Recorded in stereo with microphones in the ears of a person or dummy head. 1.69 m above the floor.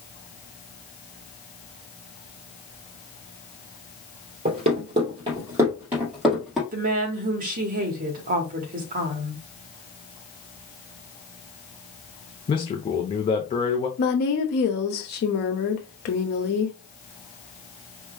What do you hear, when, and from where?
4.5 s running footsteps: 35° right (ahead or behind), 2.5 m; by 6.6 s 5° left (ahead or behind), 2.5 m
6.7 s a woman speaking: 40° right (ahead or behind), 1.1 m
12.5 s a man speaking: 25° left (ahead or behind), 0.7 m
14.0 s a woman speaking: 55° left (ahead or behind), 1.0 m